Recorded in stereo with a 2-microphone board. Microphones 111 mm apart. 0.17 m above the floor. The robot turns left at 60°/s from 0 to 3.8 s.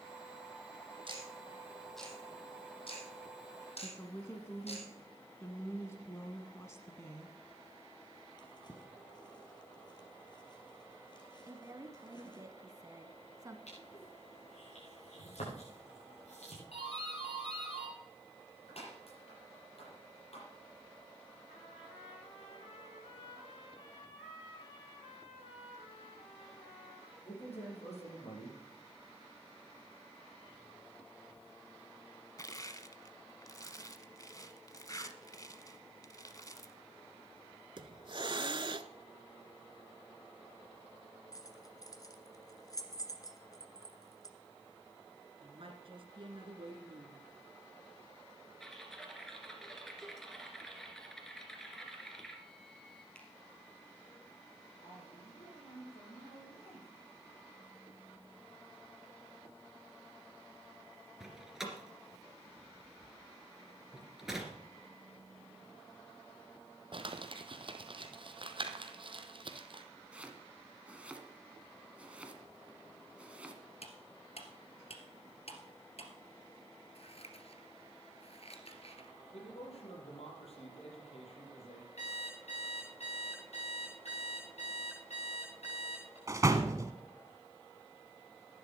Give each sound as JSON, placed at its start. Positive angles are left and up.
{"t": 1.1, "sound": "ticking", "side_deg": -50, "distance_m": 3.5}
{"t": 3.8, "sound": "a woman speaking", "side_deg": 25, "distance_m": 1.2}
{"t": 8.4, "sound": "a drawer", "side_deg": 40, "distance_m": 3.0}
{"t": 11.5, "sound": "a woman speaking", "side_deg": -30, "distance_m": 1.2}
{"t": 13.7, "sound": "crushing", "side_deg": 80, "distance_m": 8.0}
{"t": 16.7, "sound": "a doorbell", "side_deg": 65, "distance_m": 7.5}
{"t": 21.5, "sound": "a trumpet", "side_deg": 85, "distance_m": 10.0}
{"t": 27.2, "sound": "a man speaking", "side_deg": 70, "distance_m": 7.0}
{"t": 32.4, "sound": "crushing", "side_deg": 30, "distance_m": 0.9}
{"t": 37.8, "sound": "a hiss", "side_deg": -50, "distance_m": 0.7}
{"t": 41.3, "sound": "keys jangling", "side_deg": 35, "distance_m": 1.7}
{"t": 45.4, "sound": "a woman speaking", "side_deg": -50, "distance_m": 2.5}
{"t": 48.6, "sound": "typing on a keyboard", "side_deg": 5, "distance_m": 2.0}
{"t": 53.1, "sound": "a finger snap", "side_deg": 10, "distance_m": 2.5}
{"t": 54.8, "sound": "a woman speaking", "side_deg": 75, "distance_m": 5.0}
{"t": 61.2, "sound": "a door slam", "side_deg": -5, "distance_m": 2.5}
{"t": 66.9, "sound": "crumpling", "side_deg": -50, "distance_m": 1.2}
{"t": 70.1, "sound": "chopping", "side_deg": -10, "distance_m": 1.6}
{"t": 73.8, "sound": "cutlery clinking", "side_deg": 65, "distance_m": 1.8}
{"t": 77.0, "sound": "scissors", "side_deg": 65, "distance_m": 1.7}
{"t": 79.3, "sound": "a man speaking", "side_deg": 65, "distance_m": 4.5}
{"t": 82.0, "sound": "an alarm clock", "side_deg": 85, "distance_m": 9.5}
{"t": 86.3, "sound": "a door slam", "side_deg": -30, "distance_m": 1.1}